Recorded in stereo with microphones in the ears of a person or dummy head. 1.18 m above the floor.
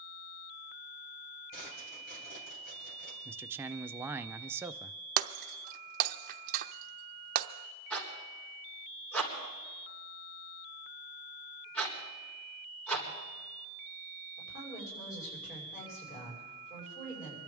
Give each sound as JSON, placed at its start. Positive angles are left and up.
{"t": 1.5, "sound": "a drawer", "side_deg": 50, "distance_m": 3.5}
{"t": 3.2, "sound": "a man speaking", "side_deg": -10, "distance_m": 0.6}
{"t": 5.2, "sound": "breaking glass", "side_deg": -45, "distance_m": 0.7}
{"t": 7.9, "sound": "a zipper", "side_deg": 10, "distance_m": 3.5}
{"t": 14.4, "sound": "a woman speaking", "side_deg": 40, "distance_m": 6.0}